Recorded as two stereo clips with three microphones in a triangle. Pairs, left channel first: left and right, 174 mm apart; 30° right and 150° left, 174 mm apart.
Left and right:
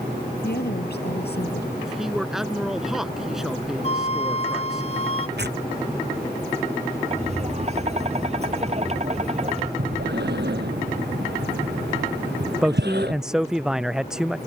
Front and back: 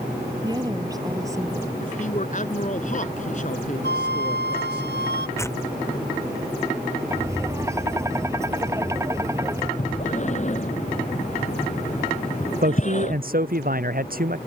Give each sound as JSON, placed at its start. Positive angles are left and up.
{"t": 0.4, "sound": "a woman speaking", "azimuth_deg": 85}
{"t": 1.8, "sound": "a man speaking", "azimuth_deg": -5}
{"t": 3.8, "sound": "a flute", "azimuth_deg": 140}
{"t": 5.4, "sound": "tearing paper", "azimuth_deg": -105}
{"t": 7.1, "sound": "tapping", "azimuth_deg": -135}
{"t": 9.8, "sound": "breathing", "azimuth_deg": -75}
{"t": 12.6, "sound": "a man speaking", "azimuth_deg": -175}